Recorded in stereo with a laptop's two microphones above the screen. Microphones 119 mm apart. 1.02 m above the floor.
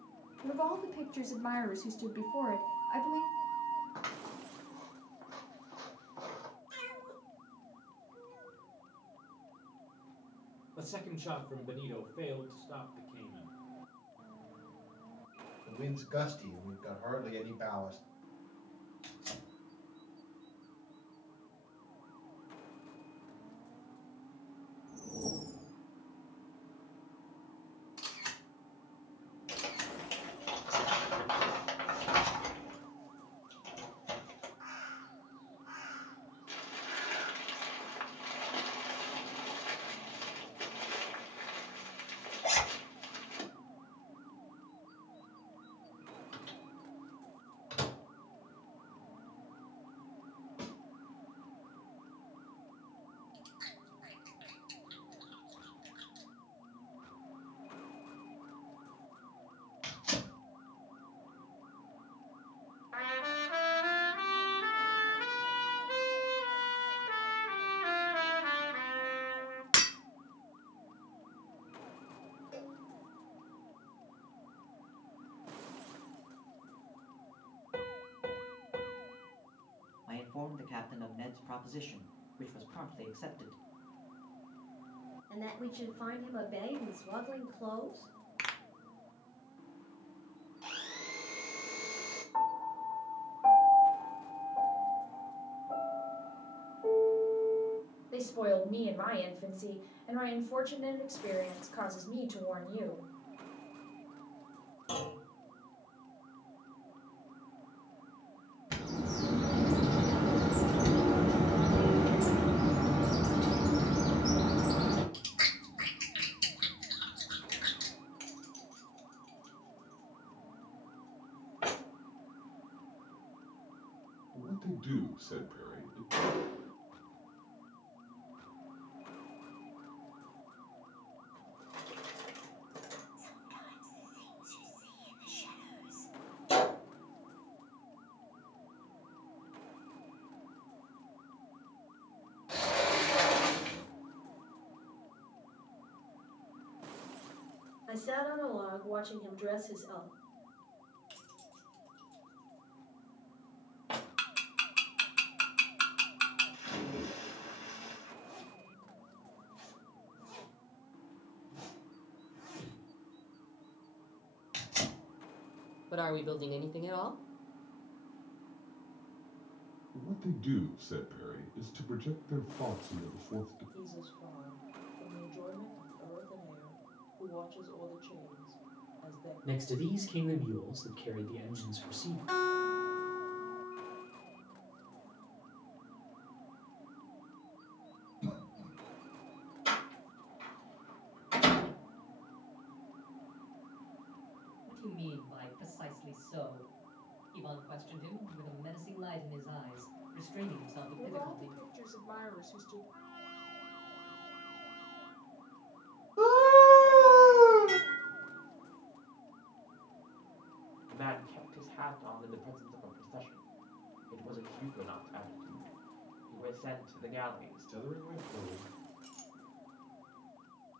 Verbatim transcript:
And of all the picture's admirers who stood before it, I believe... A second shot from Benito failed to stop the Cayman. The wind's gusty and we've got hardly any ballast. I informed the captain of Ned's proposition, which was promptly accepted. And that we should find him a bed in swaddling clothes? They spoiled me in my infancy, and my unfortunate experience causes me to warn you. What they do, said Perry. Sometimes the things you see in the shadows. I sat on a log watching him dress his elk. But are we building anything at all? What they do, said Perry, is to project their thoughts into the fourth dimension. He's as far from the enjoyment of earth and air, who watches o'er the chains as they... Next to these came the mules that carried the engines for Seaver. What do you mean by precisely so? Ivan questioned him with a menacing light in his eyes, restraining himself with difficulty. Of all the picture's admirers who stood... The man kept his hat on in the presence of a procession. It was a Huguenot attitude. He was sent to the galleys. Tethering my pony.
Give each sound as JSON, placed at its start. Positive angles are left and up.
{"t": 0.4, "sound": "a woman speaking", "side_deg": 25, "distance_m": 0.7}
{"t": 2.2, "sound": "a flute", "side_deg": -25, "distance_m": 0.9}
{"t": 4.0, "sound": "scissors", "side_deg": -30, "distance_m": 0.7}
{"t": 6.7, "sound": "a cat meowing", "side_deg": -35, "distance_m": 1.3}
{"t": 10.8, "sound": "a man speaking", "side_deg": -15, "distance_m": 0.7}
{"t": 15.7, "sound": "a man speaking", "side_deg": -80, "distance_m": 1.4}
{"t": 19.0, "sound": "tearing paper", "side_deg": -50, "distance_m": 1.2}
{"t": 24.9, "sound": "a whoosh", "side_deg": -75, "distance_m": 0.7}
{"t": 28.0, "sound": "a camera shutter", "side_deg": -35, "distance_m": 1.2}
{"t": 29.5, "sound": "crumpling", "side_deg": 20, "distance_m": 0.8}
{"t": 34.6, "sound": "a bird", "side_deg": -25, "distance_m": 0.5}
{"t": 36.5, "sound": "crumpling", "side_deg": 20, "distance_m": 0.7}
{"t": 42.4, "sound": "a zipper", "side_deg": 70, "distance_m": 0.7}
{"t": 46.3, "sound": "a microwave", "side_deg": -85, "distance_m": 1.4}
{"t": 50.6, "sound": "a snare drum", "side_deg": -15, "distance_m": 1.1}
{"t": 53.3, "sound": "chewing", "side_deg": -35, "distance_m": 0.5}
{"t": 59.8, "sound": "tearing paper", "side_deg": 5, "distance_m": 1.1}
{"t": 62.9, "sound": "a trumpet", "side_deg": -25, "distance_m": 1.1}
{"t": 69.7, "sound": "breaking glass", "side_deg": 40, "distance_m": 1.0}
{"t": 72.5, "sound": "a cowbell", "side_deg": -20, "distance_m": 1.1}
{"t": 77.7, "sound": "a piano", "side_deg": -20, "distance_m": 0.6}
{"t": 80.1, "sound": "a man speaking", "side_deg": 0, "distance_m": 1.0}
{"t": 85.3, "sound": "a woman speaking", "side_deg": -20, "distance_m": 0.6}
{"t": 88.4, "sound": "a pop", "side_deg": 5, "distance_m": 0.6}
{"t": 90.6, "sound": "a blender", "side_deg": -10, "distance_m": 0.8}
{"t": 92.3, "sound": "a piano", "side_deg": -5, "distance_m": 0.9}
{"t": 98.1, "sound": "a woman speaking", "side_deg": 25, "distance_m": 0.7}
{"t": 104.9, "sound": "a clunk", "side_deg": 55, "distance_m": 0.7}
{"t": 108.7, "sound": "a bird", "side_deg": -30, "distance_m": 1.0}
{"t": 115.1, "sound": "chewing", "side_deg": 35, "distance_m": 1.0}
{"t": 118.2, "sound": "keys jangling", "side_deg": -75, "distance_m": 1.4}
{"t": 124.3, "sound": "a man speaking", "side_deg": -45, "distance_m": 1.1}
{"t": 126.1, "sound": "a gunshot", "side_deg": -80, "distance_m": 1.5}
{"t": 131.3, "sound": "a drawer", "side_deg": -30, "distance_m": 0.6}
{"t": 133.2, "sound": "whispering", "side_deg": 15, "distance_m": 0.8}
{"t": 136.5, "sound": "a gunshot", "side_deg": 55, "distance_m": 0.6}
{"t": 142.5, "sound": "a sliding door", "side_deg": 5, "distance_m": 0.6}
{"t": 147.9, "sound": "a woman speaking", "side_deg": -35, "distance_m": 1.1}
{"t": 151.1, "sound": "keys jangling", "side_deg": -55, "distance_m": 0.8}
{"t": 154.2, "sound": "ticking", "side_deg": 0, "distance_m": 1.0}
{"t": 156.5, "sound": "a splash", "side_deg": 70, "distance_m": 0.9}
{"t": 158.2, "sound": "a zipper", "side_deg": -5, "distance_m": 1.1}
{"t": 164.5, "sound": "tearing paper", "side_deg": -75, "distance_m": 1.3}
{"t": 165.9, "sound": "a man speaking", "side_deg": 40, "distance_m": 0.5}
{"t": 169.9, "sound": "a man speaking", "side_deg": -75, "distance_m": 1.6}
{"t": 173.7, "sound": "a woman speaking", "side_deg": 35, "distance_m": 0.6}
{"t": 179.4, "sound": "a man speaking", "side_deg": -35, "distance_m": 0.9}
{"t": 182.3, "sound": "a guitar", "side_deg": -20, "distance_m": 1.4}
{"t": 188.2, "sound": "a cough", "side_deg": -25, "distance_m": 1.3}
{"t": 189.7, "sound": "a door slam", "side_deg": -55, "distance_m": 1.2}
{"t": 194.7, "sound": "a man speaking", "side_deg": -65, "distance_m": 1.6}
{"t": 201.0, "sound": "a woman speaking", "side_deg": 30, "distance_m": 0.6}
{"t": 202.9, "sound": "a trumpet", "side_deg": -70, "distance_m": 1.5}
{"t": 206.2, "sound": "a scream", "side_deg": -60, "distance_m": 0.9}
{"t": 207.7, "sound": "dishes clattering", "side_deg": -85, "distance_m": 1.0}
{"t": 210.9, "sound": "a woman speaking", "side_deg": -35, "distance_m": 0.7}
{"t": 217.7, "sound": "a man speaking", "side_deg": -25, "distance_m": 1.3}
{"t": 219.0, "sound": "a clink", "side_deg": -60, "distance_m": 0.8}